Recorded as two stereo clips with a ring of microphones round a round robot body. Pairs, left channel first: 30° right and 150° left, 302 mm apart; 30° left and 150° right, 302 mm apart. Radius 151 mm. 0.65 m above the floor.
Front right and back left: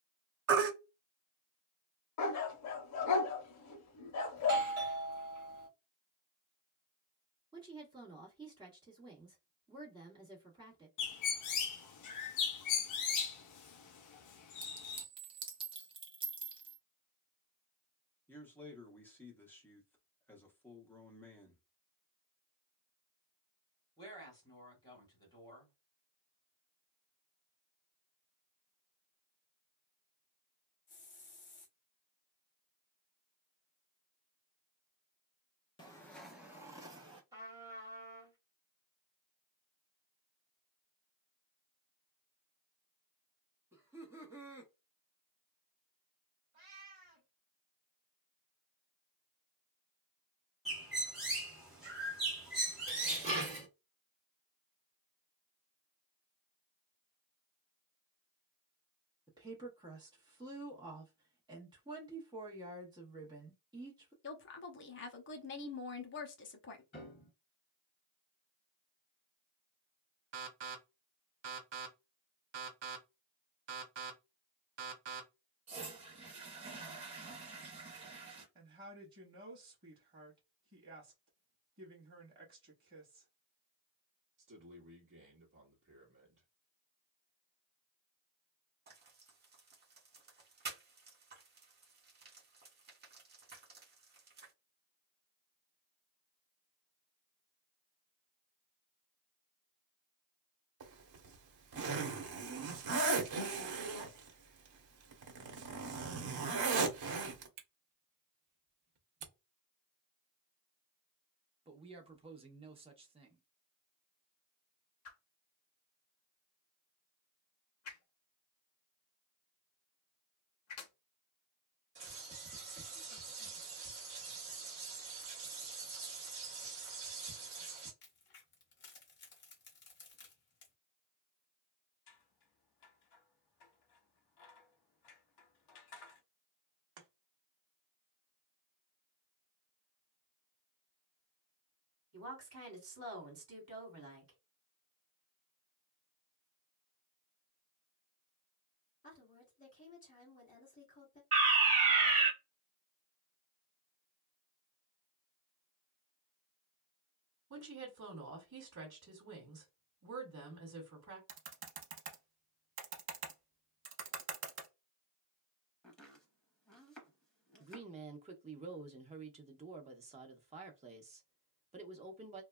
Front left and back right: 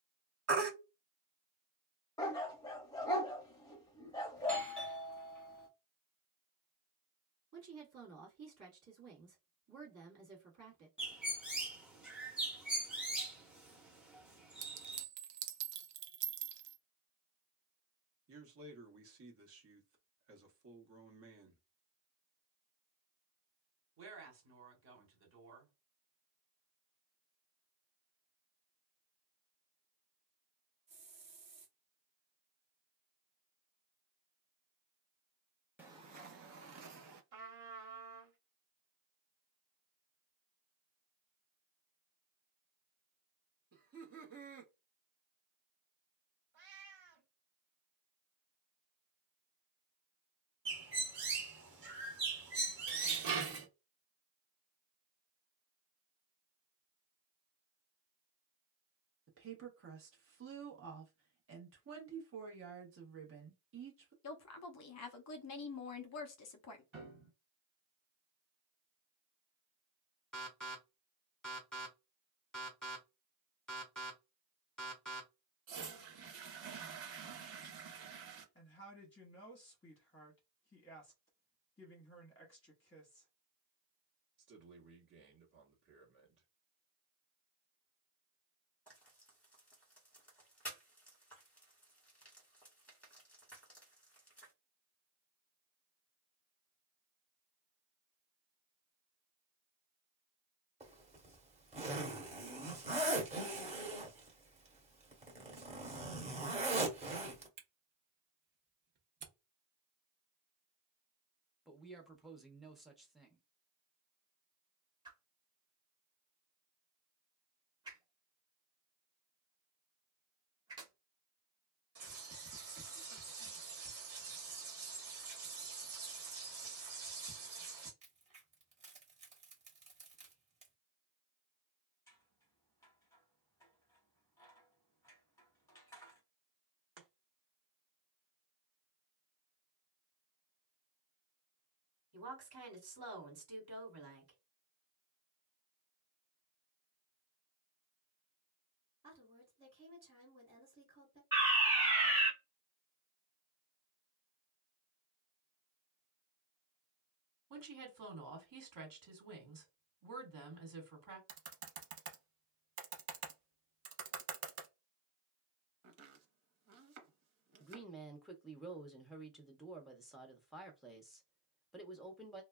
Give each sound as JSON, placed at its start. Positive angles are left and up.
{"t": 0.5, "sound": "a baby crying", "azimuth_deg": 175, "distance_m": 1.4}
{"t": 2.2, "sound": "a dog barking", "azimuth_deg": -45, "distance_m": 0.5}
{"t": 4.4, "sound": "a doorbell", "azimuth_deg": 115, "distance_m": 1.1}
{"t": 7.5, "sound": "a woman speaking", "azimuth_deg": -140, "distance_m": 1.6}
{"t": 11.0, "sound": "a bird", "azimuth_deg": -65, "distance_m": 0.6}
{"t": 14.6, "sound": "a clink", "azimuth_deg": -135, "distance_m": 0.6}
{"t": 18.3, "sound": "a man speaking", "azimuth_deg": -115, "distance_m": 0.9}
{"t": 24.0, "sound": "a woman speaking", "azimuth_deg": -105, "distance_m": 1.4}
{"t": 30.9, "sound": "a hiss", "azimuth_deg": -90, "distance_m": 0.8}
{"t": 35.8, "sound": "footsteps", "azimuth_deg": -75, "distance_m": 0.6}
{"t": 37.3, "sound": "a trumpet", "azimuth_deg": -130, "distance_m": 1.2}
{"t": 43.7, "sound": "laughter", "azimuth_deg": -135, "distance_m": 0.9}
{"t": 46.5, "sound": "a cat meowing", "azimuth_deg": -150, "distance_m": 1.2}
{"t": 50.6, "sound": "a bird", "azimuth_deg": -120, "distance_m": 1.3}
{"t": 52.9, "sound": "dishes clattering", "azimuth_deg": -140, "distance_m": 1.1}
{"t": 59.3, "sound": "a woman speaking", "azimuth_deg": -140, "distance_m": 0.9}
{"t": 64.2, "sound": "a woman speaking", "azimuth_deg": 15, "distance_m": 0.7}
{"t": 66.9, "sound": "a piano", "azimuth_deg": -95, "distance_m": 1.4}
{"t": 70.3, "sound": "an alarm", "azimuth_deg": 115, "distance_m": 1.1}
{"t": 75.7, "sound": "a toilet flushing", "azimuth_deg": -140, "distance_m": 1.1}
{"t": 78.5, "sound": "a woman speaking", "azimuth_deg": 100, "distance_m": 0.9}
{"t": 84.4, "sound": "a man speaking", "azimuth_deg": 180, "distance_m": 1.2}
{"t": 88.9, "sound": "frying", "azimuth_deg": 115, "distance_m": 1.4}
{"t": 100.8, "sound": "a zipper", "azimuth_deg": 140, "distance_m": 0.9}
{"t": 107.6, "sound": "a camera shutter", "azimuth_deg": 160, "distance_m": 0.6}
{"t": 111.7, "sound": "a man speaking", "azimuth_deg": 120, "distance_m": 0.6}
{"t": 115.0, "sound": "a whoosh", "azimuth_deg": -75, "distance_m": 0.6}
{"t": 122.0, "sound": "a bird", "azimuth_deg": -150, "distance_m": 1.5}
{"t": 128.0, "sound": "a crack", "azimuth_deg": -85, "distance_m": 1.0}
{"t": 132.1, "sound": "scissors", "azimuth_deg": -50, "distance_m": 0.8}
{"t": 137.0, "sound": "chopping", "azimuth_deg": 160, "distance_m": 0.8}
{"t": 142.1, "sound": "a woman speaking", "azimuth_deg": 180, "distance_m": 1.6}
{"t": 149.0, "sound": "a woman speaking", "azimuth_deg": -85, "distance_m": 1.6}
{"t": 151.3, "sound": "a fire alarm", "azimuth_deg": 140, "distance_m": 1.9}
{"t": 157.5, "sound": "a woman speaking", "azimuth_deg": -175, "distance_m": 1.7}
{"t": 161.3, "sound": "typing on a keyboard", "azimuth_deg": -175, "distance_m": 0.6}
{"t": 165.8, "sound": "chopping", "azimuth_deg": -115, "distance_m": 0.7}
{"t": 167.6, "sound": "a woman speaking", "azimuth_deg": 120, "distance_m": 0.5}